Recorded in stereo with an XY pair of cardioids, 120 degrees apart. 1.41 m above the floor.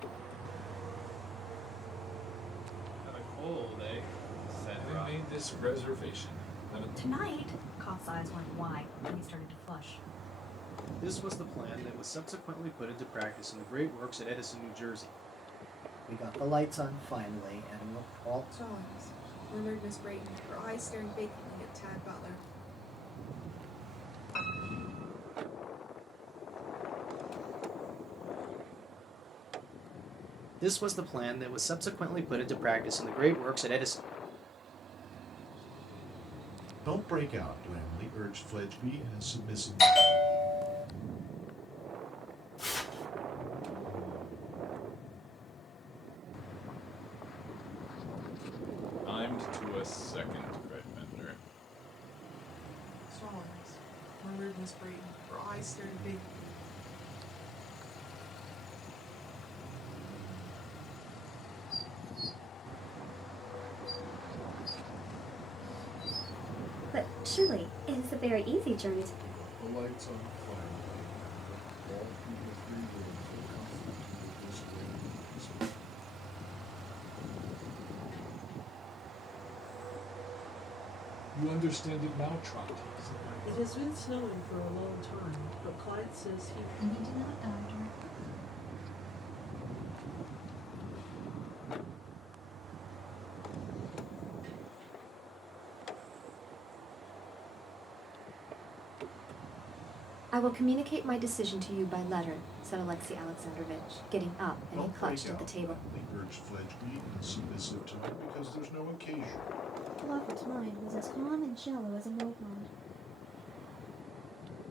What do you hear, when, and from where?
3.0 s a man speaking: 45° right, 0.9 m
4.8 s a man speaking: 40° left, 1.6 m
7.0 s a woman speaking: 55° left, 1.5 m
11.0 s a man speaking: 10° right, 0.5 m
16.1 s a man speaking: 5° right, 1.1 m
18.5 s a woman speaking: 50° left, 1.3 m
24.4 s a piano: 50° left, 1.3 m
30.6 s a man speaking: 30° right, 0.6 m
36.9 s a man speaking: 45° right, 1.0 m
39.8 s a bell: 50° left, 0.9 m
42.6 s tearing paper: 45° left, 1.4 m
49.0 s a man speaking: 40° left, 0.6 m
53.1 s a woman speaking: 50° left, 1.7 m
61.7 s dishes clattering: 55° left, 1.6 m
66.9 s a woman speaking: 15° right, 0.7 m
69.2 s a man speaking: 40° left, 1.6 m
75.6 s a snare drum: 40° right, 0.7 m
81.3 s a man speaking: 25° left, 1.0 m
83.5 s a woman speaking: 65° left, 1.3 m
86.8 s a woman speaking: 20° left, 1.3 m
100.3 s a woman speaking: 25° right, 0.7 m
104.7 s a man speaking: 65° left, 1.4 m
110.0 s a woman speaking: 15° right, 0.6 m